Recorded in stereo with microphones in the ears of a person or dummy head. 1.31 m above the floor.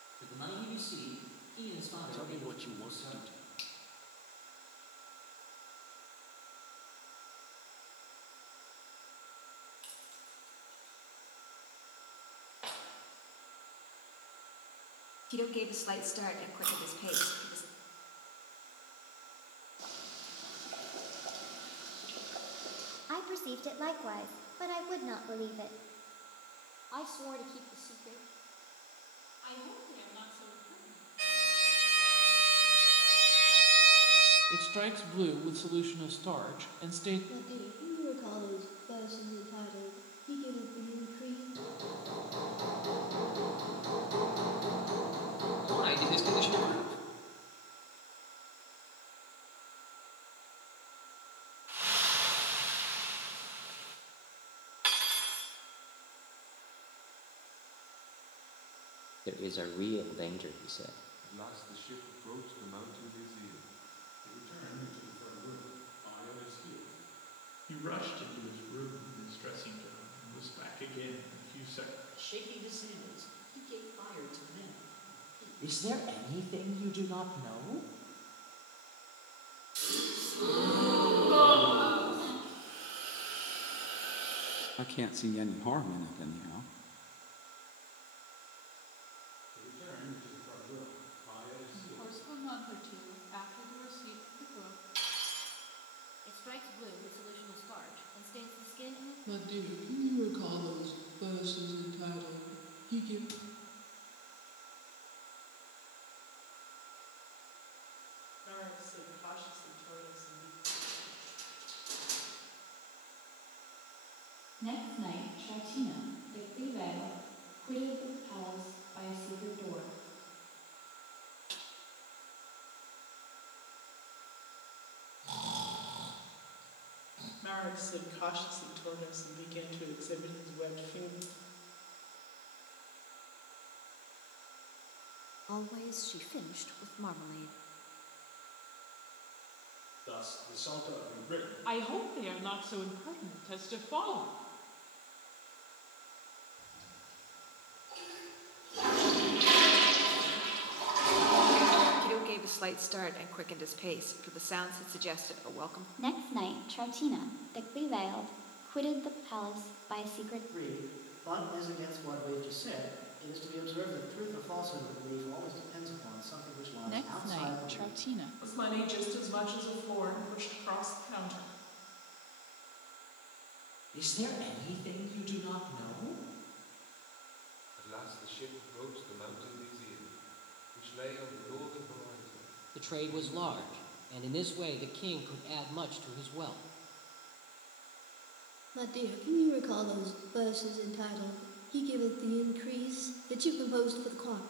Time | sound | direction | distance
0.2 | a man speaking | 20° left (ahead or behind) | 3.5 m
2.1 | a man speaking | 5° left (ahead or behind) | 1.0 m
3.6 | a finger snap | 40° left (ahead or behind) | 1.4 m
9.8 | keys jangling | 5° right (ahead or behind) | 3 m
15.3 | a woman speaking | 75° left (ahead or behind) | 1.5 m
16.6 | chewing | 65° right (ahead or behind) | 1.6 m
19.8 | boiling | 65° right (ahead or behind) | 1.7 m
23.1 | a woman speaking | 15° right (ahead or behind) | 1.0 m
26.9 | a woman speaking | 5° left (ahead or behind) | 0.7 m
29.4 | a woman speaking | 80° left | 3 m
31.2 | a violin | 60° right (ahead or behind) | 4 m
34.5 | a woman speaking | 30° right (ahead or behind) | 0.6 m
37.3 | a woman speaking | 45° left (ahead or behind) | 1.0 m
41.5 | hammering | 30° right (ahead or behind) | 5 m
45.6 | a man speaking | 35° left (ahead or behind) | 1.4 m
51.7 | a splash | 10° right (ahead or behind) | 0.6 m
54.8 | cutlery clinking | 5° right (ahead or behind) | 0.6 m
59.3 | a man speaking | 10° left (ahead or behind) | 0.5 m
61.2 | a man speaking | 25° right (ahead or behind) | 1.3 m
64.2 | a man speaking | 80° left | 4 m
67.7 | a man speaking | 55° left (ahead or behind) | 4.5 m
72.0 | a man speaking | 40° right (ahead or behind) | 5 m
75.6 | a man speaking | 20° right (ahead or behind) | 1.0 m
79.8 | a gasp | 85° right | 3 m
82.4 | a hiss | 65° right (ahead or behind) | 2 m
84.8 | a man speaking | 30° left (ahead or behind) | 0.6 m
89.5 | a man speaking | 15° left (ahead or behind) | 4.5 m
91.7 | a woman speaking | 30° left (ahead or behind) | 2.5 m
95.0 | cutlery clinking | 35° right (ahead or behind) | 4.5 m
96.2 | a woman speaking | 15° left (ahead or behind) | 2 m
99.3 | a woman speaking | 60° right (ahead or behind) | 1.5 m
103.3 | a squeak | 65° left (ahead or behind) | 1.0 m
108.4 | a woman speaking | 55° left (ahead or behind) | 5.5 m
110.6 | a cupboard door | 70° right (ahead or behind) | 2.5 m
114.6 | a woman speaking | centre (ahead or behind) | 4 m
121.5 | a snare drum | 40° right (ahead or behind) | 1.5 m
125.2 | snoring | 45° right (ahead or behind) | 1.3 m
127.4 | a woman speaking | 65° left (ahead or behind) | 2 m
131.2 | a pop | 50° left (ahead or behind) | 2.5 m
135.5 | a woman speaking | 55° left (ahead or behind) | 0.6 m
140.1 | a man speaking | 45° left (ahead or behind) | 4.5 m
141.7 | a woman speaking | 5° left (ahead or behind) | 0.8 m
146.6 | a toilet flushing | 40° right (ahead or behind) | 5 m
152.0 | a woman speaking | 10° right (ahead or behind) | 0.6 m
156.0 | a woman speaking | centre (ahead or behind) | 0.9 m
160.5 | a man speaking | 20° right (ahead or behind) | 3.5 m
166.9 | a woman speaking | 60° right (ahead or behind) | 0.5 m
168.4 | a woman speaking | 65° left (ahead or behind) | 2 m
173.9 | a man speaking | 50° left (ahead or behind) | 3 m
177.8 | a man speaking | 10° left (ahead or behind) | 3 m
182.8 | a man speaking | 25° right (ahead or behind) | 0.6 m
188.8 | a woman speaking | 55° right (ahead or behind) | 0.6 m